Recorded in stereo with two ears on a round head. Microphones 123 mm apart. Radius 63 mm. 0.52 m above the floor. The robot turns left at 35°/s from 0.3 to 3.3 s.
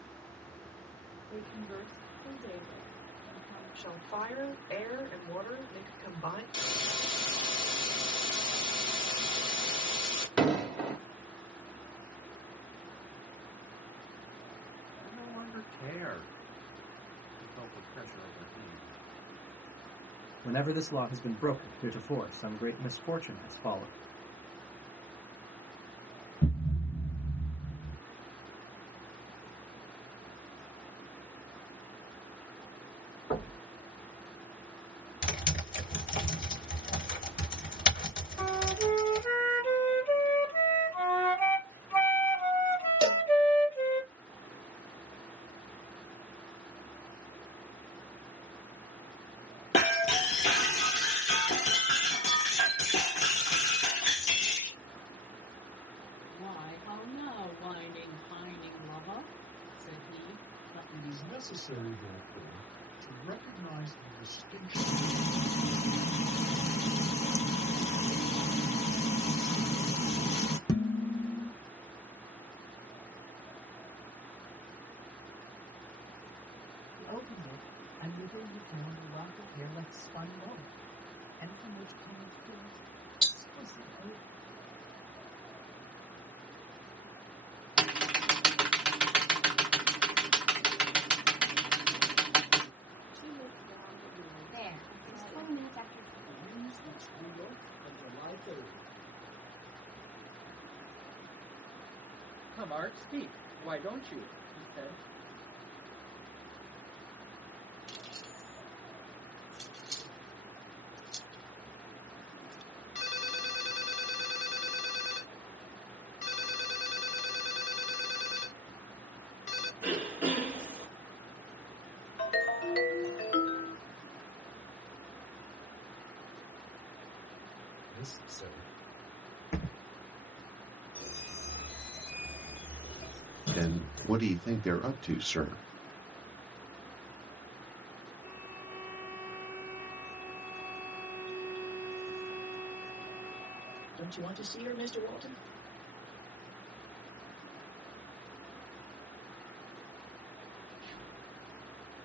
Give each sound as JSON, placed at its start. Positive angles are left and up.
{"t": 1.3, "sound": "a woman speaking", "azimuth_deg": -165, "distance_m": 1.2}
{"t": 3.8, "sound": "a woman speaking", "side_deg": 40, "distance_m": 1.5}
{"t": 6.5, "sound": "a hiss", "side_deg": 40, "distance_m": 0.7}
{"t": 10.4, "sound": "an explosion", "side_deg": 5, "distance_m": 1.2}
{"t": 15.0, "sound": "a man speaking", "side_deg": 20, "distance_m": 0.7}
{"t": 20.4, "sound": "a man speaking", "side_deg": 25, "distance_m": 0.8}
{"t": 26.4, "sound": "a thud", "side_deg": 80, "distance_m": 1.0}
{"t": 33.3, "sound": "knocking", "side_deg": 30, "distance_m": 1.6}
{"t": 35.2, "sound": "typing on a keyboard", "side_deg": 70, "distance_m": 1.1}
{"t": 38.4, "sound": "a flute", "side_deg": 15, "distance_m": 1.6}
{"t": 43.0, "sound": "a cowbell", "side_deg": -35, "distance_m": 0.9}
{"t": 49.7, "sound": "breaking glass", "side_deg": 55, "distance_m": 0.9}
{"t": 56.2, "sound": "a woman speaking", "side_deg": 40, "distance_m": 1.1}
{"t": 60.9, "sound": "a man speaking", "side_deg": 30, "distance_m": 1.6}
{"t": 64.8, "sound": "frying", "side_deg": 45, "distance_m": 0.5}
{"t": 70.7, "sound": "dishes clattering", "side_deg": 30, "distance_m": 0.7}
{"t": 77.0, "sound": "a woman speaking", "side_deg": 25, "distance_m": 1.5}
{"t": 83.2, "sound": "tapping", "side_deg": 45, "distance_m": 1.3}
{"t": 87.8, "sound": "typing on a keyboard", "side_deg": -5, "distance_m": 0.7}
{"t": 93.1, "sound": "a woman speaking", "side_deg": -10, "distance_m": 1.4}
{"t": 94.5, "sound": "a woman speaking", "side_deg": 30, "distance_m": 1.7}
{"t": 96.3, "sound": "a man speaking", "side_deg": 30, "distance_m": 1.6}
{"t": 102.5, "sound": "a woman speaking", "side_deg": -5, "distance_m": 0.7}
{"t": 107.9, "sound": "keys jangling", "side_deg": 5, "distance_m": 1.3}
{"t": 113.0, "sound": "a ringtone", "side_deg": 55, "distance_m": 0.7}
{"t": 119.8, "sound": "throat clearing", "side_deg": -10, "distance_m": 1.2}
{"t": 122.2, "sound": "a ringtone", "side_deg": 80, "distance_m": 1.0}
{"t": 127.9, "sound": "a man speaking", "side_deg": 45, "distance_m": 1.3}
{"t": 129.5, "sound": "a thud", "side_deg": 50, "distance_m": 1.1}
{"t": 130.9, "sound": "a squeak", "side_deg": 35, "distance_m": 1.1}
{"t": 133.6, "sound": "a man speaking", "side_deg": 5, "distance_m": 0.7}
{"t": 138.2, "sound": "a violin", "side_deg": -20, "distance_m": 0.7}
{"t": 144.0, "sound": "a man speaking", "side_deg": 45, "distance_m": 1.3}
{"t": 150.8, "sound": "whispering", "side_deg": -40, "distance_m": 1.0}